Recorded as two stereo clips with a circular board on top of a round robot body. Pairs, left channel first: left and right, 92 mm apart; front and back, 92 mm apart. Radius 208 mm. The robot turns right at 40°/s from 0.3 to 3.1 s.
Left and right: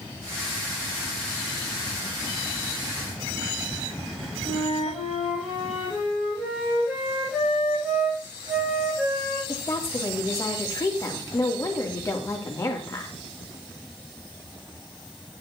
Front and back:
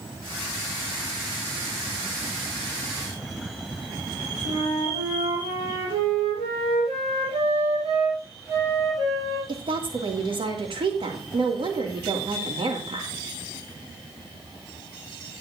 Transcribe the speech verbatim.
If that's the way you desire to treat them, no wonder you don't like America.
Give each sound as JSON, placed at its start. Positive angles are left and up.
{"t": 4.5, "sound": "a flute", "azimuth_deg": -170, "distance_m": 6.0}
{"t": 9.5, "sound": "a woman speaking", "azimuth_deg": 150, "distance_m": 3.0}